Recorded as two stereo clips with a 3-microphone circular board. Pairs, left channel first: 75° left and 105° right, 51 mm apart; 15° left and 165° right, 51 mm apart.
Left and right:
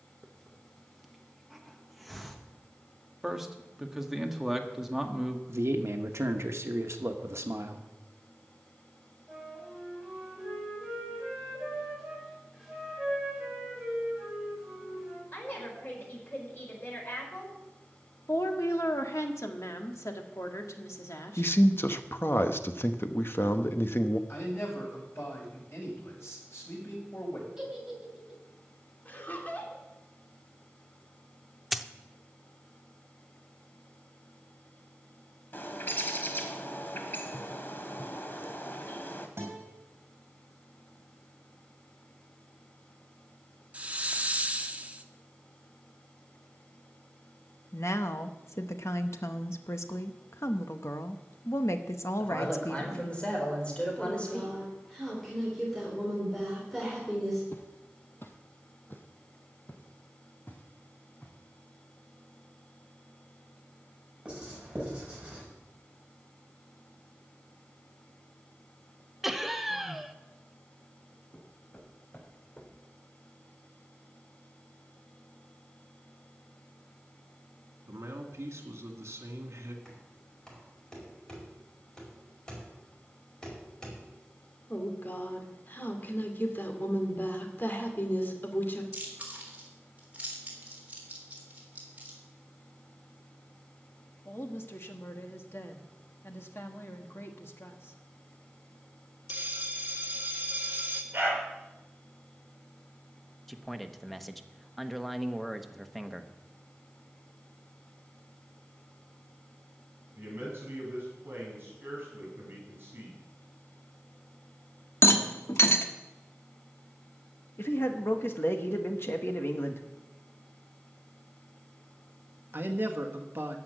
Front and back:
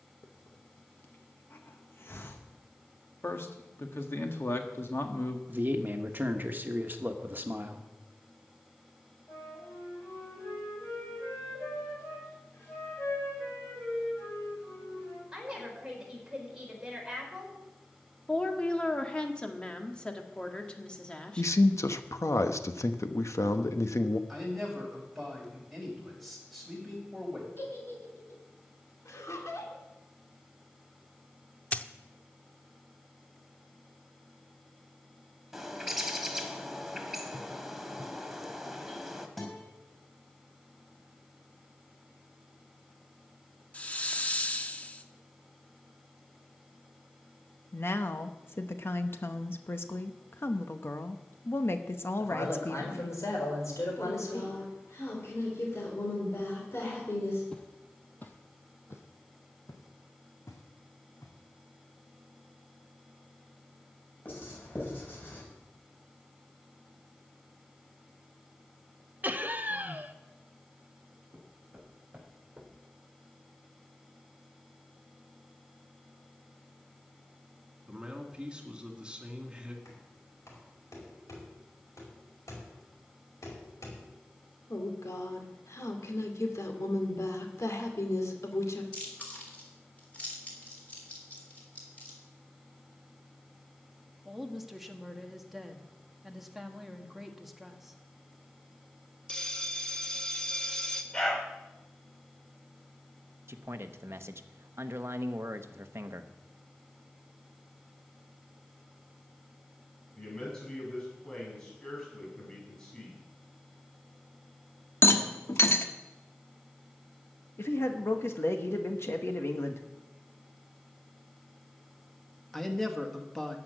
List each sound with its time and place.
0.2 s a hiss: 15° right, 1.2 m
3.2 s a man speaking: 25° right, 1.5 m
5.5 s a man speaking: 120° right, 1.1 m
9.3 s a flute: 25° right, 7.5 m
15.3 s a woman speaking: 115° left, 4.5 m
18.3 s a woman speaking: 85° left, 1.5 m
21.4 s a man speaking: 35° left, 0.9 m
24.3 s a man speaking: 105° left, 6 m
27.6 s a giggle: 25° right, 3 m
29.1 s laughter: 20° left, 2.5 m
31.7 s a dropped coin: 15° right, 0.6 m
35.5 s a bird: 110° left, 1.4 m
39.4 s a guitar: 65° right, 4 m
43.7 s a hiss: 45° right, 0.8 m
47.7 s a woman speaking: 55° left, 0.8 m
52.2 s a man speaking: 10° left, 4 m
54.0 s a woman speaking: 15° right, 4 m
57.5 s footsteps: 80° left, 1.4 m; by 61.4 s 15° left, 3.5 m
64.2 s writing: 40° right, 5.5 m
69.2 s laughter: 175° left, 1.0 m
71.3 s footsteps: 135° left, 5.5 m; by 72.7 s 130° left, 4.5 m
77.9 s a man speaking: 95° right, 2 m
79.8 s knocking: straight ahead, 5 m
84.7 s a woman speaking: 25° left, 2.5 m
88.9 s chewing: 45° right, 3.5 m
94.2 s a woman speaking: 110° left, 1.5 m
99.3 s a bell: 60° right, 1.4 m
101.1 s a dog barking: 55° right, 6 m
103.5 s a man speaking: 165° left, 0.9 m
110.2 s a man speaking: 60° right, 6 m
115.0 s a rattle: 50° left, 1.1 m
117.6 s a man speaking: 45° left, 1.4 m
122.5 s a man speaking: 70° right, 1.6 m